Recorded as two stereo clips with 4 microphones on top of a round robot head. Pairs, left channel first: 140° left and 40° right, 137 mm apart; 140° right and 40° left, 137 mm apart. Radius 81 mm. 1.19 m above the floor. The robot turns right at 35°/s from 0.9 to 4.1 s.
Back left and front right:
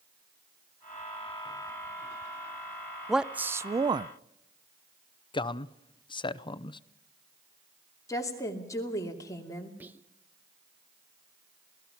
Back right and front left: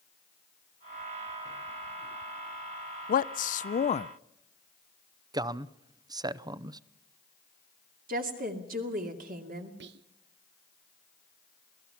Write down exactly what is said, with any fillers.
What swarm? Gum, said Holmes. Just then Julia came in.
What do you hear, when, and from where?
3.1 s a man speaking: 130° right, 0.5 m; by 4.1 s 95° right, 0.5 m
5.3 s a man speaking: 95° left, 0.7 m
8.1 s a woman speaking: 70° left, 2.5 m
9.8 s whispering: 35° left, 0.7 m